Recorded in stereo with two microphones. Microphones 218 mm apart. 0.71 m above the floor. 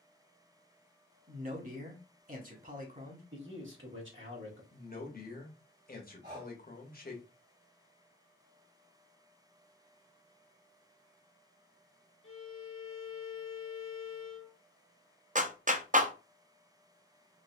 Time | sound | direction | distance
1.3 | a man speaking | 40° right (ahead or behind) | 1.6 m
3.3 | a man speaking | 65° right (ahead or behind) | 1.6 m
4.7 | a man speaking | 45° left (ahead or behind) | 1.3 m
6.2 | breathing | 50° right (ahead or behind) | 2.5 m
12.2 | a violin | 70° left (ahead or behind) | 0.7 m
15.3 | a clap | 35° right (ahead or behind) | 0.5 m